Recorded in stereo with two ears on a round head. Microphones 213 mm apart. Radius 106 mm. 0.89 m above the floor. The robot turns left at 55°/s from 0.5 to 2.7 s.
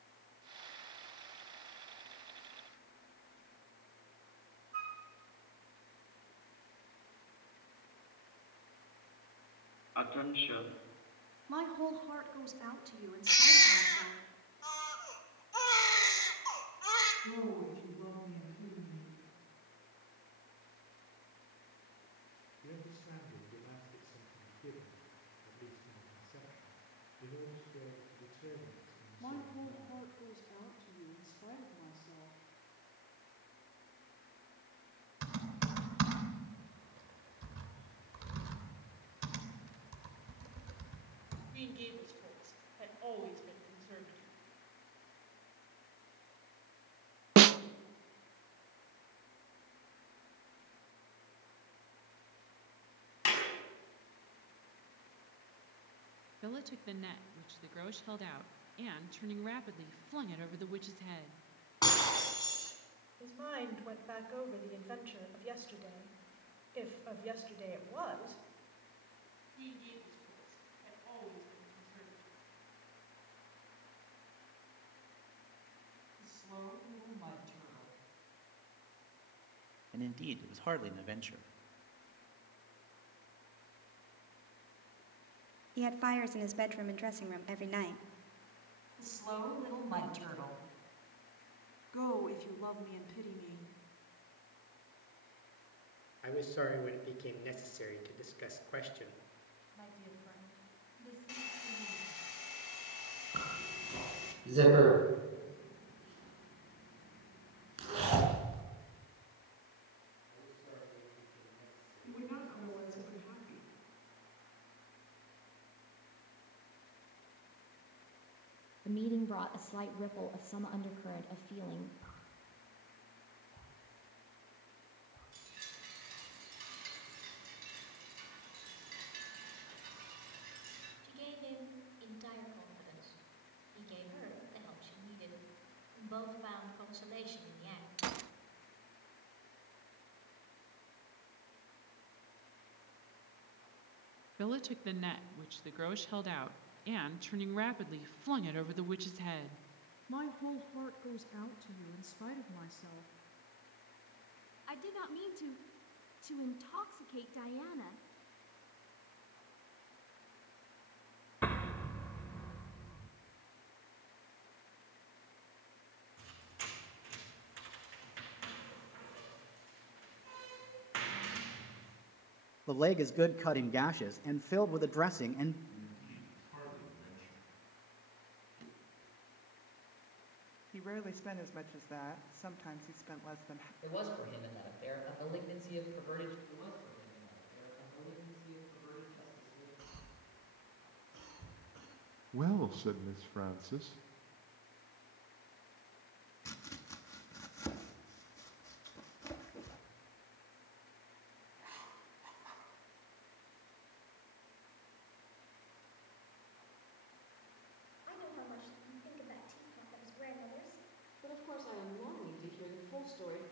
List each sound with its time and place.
4.7 s a flute: 40° right (ahead or behind), 3 m
9.9 s a man speaking: 65° left (ahead or behind), 1.8 m
11.5 s a woman speaking: 65° right (ahead or behind), 2.5 m
13.3 s a baby crying: 15° left (ahead or behind), 2.5 m
17.2 s a woman speaking: 85° left, 9 m
22.6 s a man speaking: 50° left (ahead or behind), 2.5 m
29.2 s a woman speaking: 30° left (ahead or behind), 1.7 m
35.2 s typing on a keyboard: 55° right (ahead or behind), 3.5 m
41.5 s a woman speaking: 30° right (ahead or behind), 4 m
47.4 s a snare drum: 60° right (ahead or behind), 0.5 m
53.2 s a clap: 70° left (ahead or behind), 5.5 m
56.4 s a woman speaking: 45° right (ahead or behind), 1.1 m
61.8 s breaking glass: 15° left (ahead or behind), 4 m
63.2 s a woman speaking: 5° right (ahead or behind), 3.5 m
69.6 s a woman speaking: 50° right (ahead or behind), 6.5 m
76.2 s a woman speaking: 15° right (ahead or behind), 5.5 m
79.9 s a man speaking: 30° right (ahead or behind), 1.1 m
85.8 s a woman speaking: 40° right (ahead or behind), 1.4 m
89.0 s a woman speaking: 80° right, 6.5 m
91.9 s a woman speaking: 75° left (ahead or behind), 1.9 m
96.2 s a man speaking: 50° left (ahead or behind), 2.5 m
99.8 s a woman speaking: 10° left (ahead or behind), 6 m
101.3 s a hair dryer: 90° left, 3 m
103.3 s a zipper: 25° right (ahead or behind), 7.5 m
110.3 s a man speaking: 30° left (ahead or behind), 7.5 m
112.0 s a woman speaking: 80° left, 9.5 m
118.8 s a woman speaking: 25° left (ahead or behind), 0.9 m
122.0 s a whoosh: 25° left (ahead or behind), 9.5 m
125.3 s a chime: 35° right (ahead or behind), 6 m
131.0 s a woman speaking: 60° right (ahead or behind), 5.5 m
138.0 s a gunshot: 80° right, 0.6 m
144.4 s a woman speaking: 55° right (ahead or behind), 0.9 m
150.1 s a woman speaking: 50° left (ahead or behind), 1.0 m
154.7 s a woman speaking: 60° left (ahead or behind), 0.9 m
161.4 s an explosion: 10° left (ahead or behind), 1.1 m
166.2 s a squeak: 60° right (ahead or behind), 4 m
172.7 s a man speaking: 10° left (ahead or behind), 0.7 m
175.7 s a man speaking: 55° left (ahead or behind), 8 m
178.6 s a drawer: 35° right (ahead or behind), 3.5 m
180.7 s a woman speaking: 10° left (ahead or behind), 1.1 m
183.8 s a man speaking: 30° left (ahead or behind), 4.5 m
186.4 s a man speaking: 85° left, 9 m
189.8 s a cough: 55° right (ahead or behind), 3.5 m
192.3 s a man speaking: 60° right (ahead or behind), 0.8 m
196.4 s chopping: 15° left (ahead or behind), 1.1 m
201.6 s writing: 10° right (ahead or behind), 5 m
208.1 s a woman speaking: 35° left (ahead or behind), 4 m
211.2 s a woman speaking: 25° left (ahead or behind), 3 m